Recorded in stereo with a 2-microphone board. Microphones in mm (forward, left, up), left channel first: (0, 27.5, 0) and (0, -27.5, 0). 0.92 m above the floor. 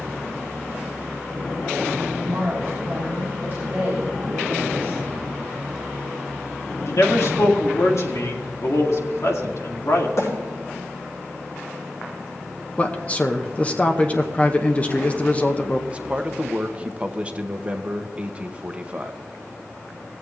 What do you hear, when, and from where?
2.2 s a woman speaking: 30° right (ahead or behind), 3 m
6.9 s a man speaking: 65° left (ahead or behind), 2 m
10.2 s a bird: 65° left (ahead or behind), 5.5 m
12.8 s a man speaking: 25° left (ahead or behind), 0.9 m
15.9 s a man speaking: 25° right (ahead or behind), 0.9 m